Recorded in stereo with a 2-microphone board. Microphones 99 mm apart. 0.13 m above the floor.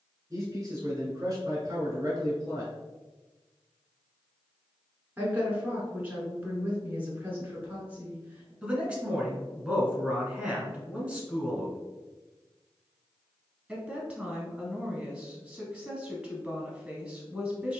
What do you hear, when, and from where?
0.3 s a man speaking: 30° right (ahead or behind), 1.3 m
5.2 s a woman speaking: 15° right (ahead or behind), 1.6 m
8.6 s a man speaking: 10° right (ahead or behind), 1.1 m
13.7 s a woman speaking: 5° right (ahead or behind), 1.2 m